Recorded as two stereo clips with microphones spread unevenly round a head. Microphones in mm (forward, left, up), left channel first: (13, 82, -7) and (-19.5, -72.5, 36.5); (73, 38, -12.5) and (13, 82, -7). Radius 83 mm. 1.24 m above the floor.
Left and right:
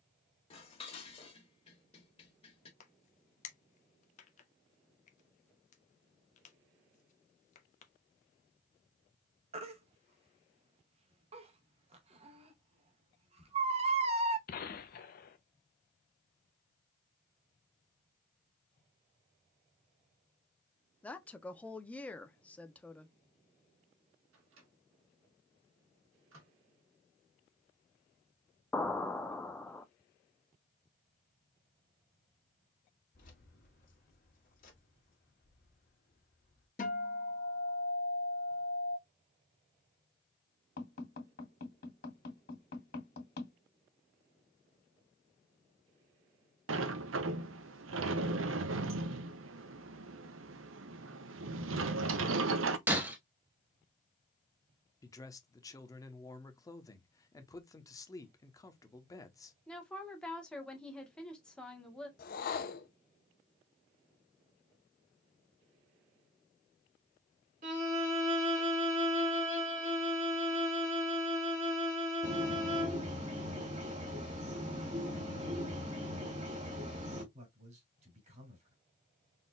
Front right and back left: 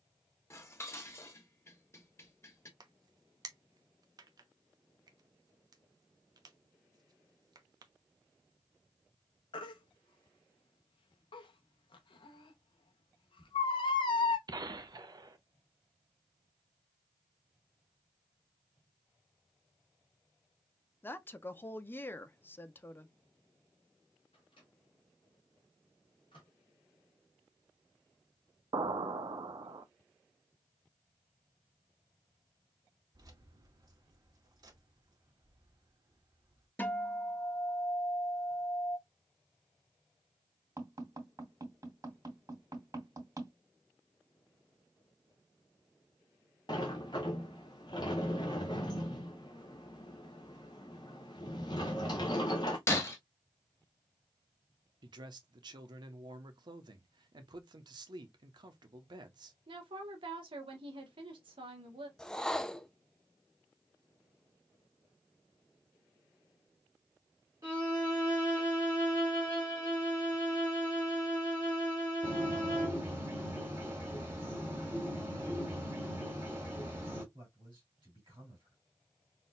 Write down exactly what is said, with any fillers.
That took a whole year, said Tota. He dressed the children in warmer clothing and put them to sleep in comfortable beds. Now Farmer Bowser, when he had finished sawing the wood... What was to become of her?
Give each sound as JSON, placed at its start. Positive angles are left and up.
{"t": 0.5, "sound": "dishes clattering", "azimuth_deg": 15, "distance_m": 1.4}
{"t": 2.8, "sound": "a crack", "azimuth_deg": 130, "distance_m": 0.8}
{"t": 9.5, "sound": "a baby crying", "azimuth_deg": -45, "distance_m": 0.8}
{"t": 14.5, "sound": "a gunshot", "azimuth_deg": 115, "distance_m": 0.7}
{"t": 21.0, "sound": "a woman speaking", "azimuth_deg": 10, "distance_m": 0.6}
{"t": 24.3, "sound": "a microwave", "azimuth_deg": -90, "distance_m": 1.6}
{"t": 28.7, "sound": "an explosion", "azimuth_deg": 145, "distance_m": 0.6}
{"t": 33.1, "sound": "keys jangling", "azimuth_deg": 120, "distance_m": 2.0}
{"t": 36.8, "sound": "a guitar", "azimuth_deg": 30, "distance_m": 1.1}
{"t": 40.8, "sound": "tapping", "azimuth_deg": 115, "distance_m": 2.5}
{"t": 46.7, "sound": "a sliding door", "azimuth_deg": -100, "distance_m": 0.6}
{"t": 52.9, "sound": "breaking glass", "azimuth_deg": -65, "distance_m": 1.4}
{"t": 55.0, "sound": "a man speaking", "azimuth_deg": 135, "distance_m": 0.9}
{"t": 59.7, "sound": "a woman speaking", "azimuth_deg": 160, "distance_m": 1.3}
{"t": 62.2, "sound": "a whoosh", "azimuth_deg": 45, "distance_m": 0.6}
{"t": 67.6, "sound": "a violin", "azimuth_deg": -150, "distance_m": 2.0}
{"t": 72.2, "sound": "a bird", "azimuth_deg": -140, "distance_m": 2.5}
{"t": 77.3, "sound": "a man speaking", "azimuth_deg": -155, "distance_m": 2.5}